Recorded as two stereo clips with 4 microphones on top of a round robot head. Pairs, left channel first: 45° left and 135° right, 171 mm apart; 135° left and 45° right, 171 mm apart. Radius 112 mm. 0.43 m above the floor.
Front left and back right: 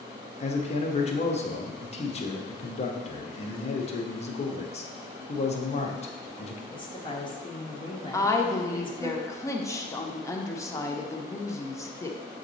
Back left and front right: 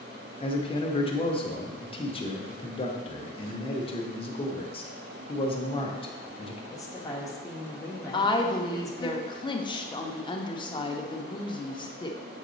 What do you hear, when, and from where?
0.4 s a man speaking: 85° left, 1.1 m
6.7 s a woman speaking: 80° left, 1.3 m
8.1 s a woman speaking: 100° left, 0.9 m